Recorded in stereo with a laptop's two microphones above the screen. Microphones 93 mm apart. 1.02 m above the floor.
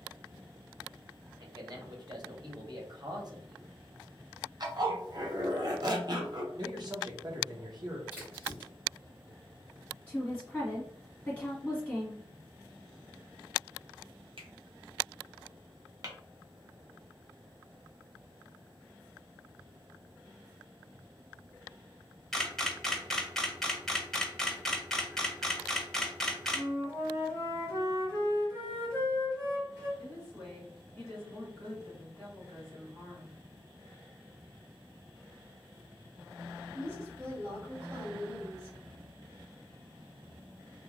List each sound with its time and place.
1.4 s a man speaking: 50° right (ahead or behind), 0.9 m
4.6 s a zipper: 45° right (ahead or behind), 0.7 m
6.5 s a man speaking: 50° right (ahead or behind), 0.8 m
8.1 s a crack: 25° right (ahead or behind), 1.8 m
10.1 s a woman speaking: 15° left (ahead or behind), 1.6 m
14.4 s a finger snap: 70° right (ahead or behind), 0.8 m
16.0 s tapping: 40° right (ahead or behind), 0.9 m
22.3 s a camera shutter: 5° left (ahead or behind), 0.8 m
26.5 s a flute: 30° right (ahead or behind), 1.6 m
30.0 s a woman speaking: 10° left (ahead or behind), 1.7 m
36.7 s a woman speaking: 30° right (ahead or behind), 1.6 m